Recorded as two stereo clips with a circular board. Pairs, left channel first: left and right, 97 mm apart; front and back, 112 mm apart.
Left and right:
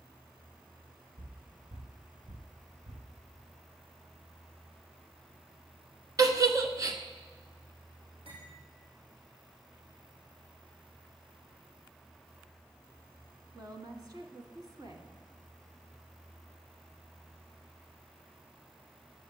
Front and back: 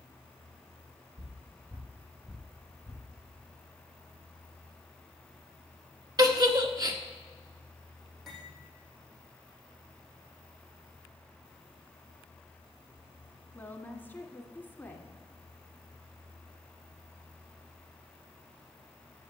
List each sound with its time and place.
1.2 s footsteps: 140° right, 1.2 m; by 3.1 s 65° right, 1.2 m
6.2 s a giggle: 135° right, 1.0 m
8.3 s cutlery clinking: 90° right, 5 m
13.5 s a woman speaking: 65° right, 1.6 m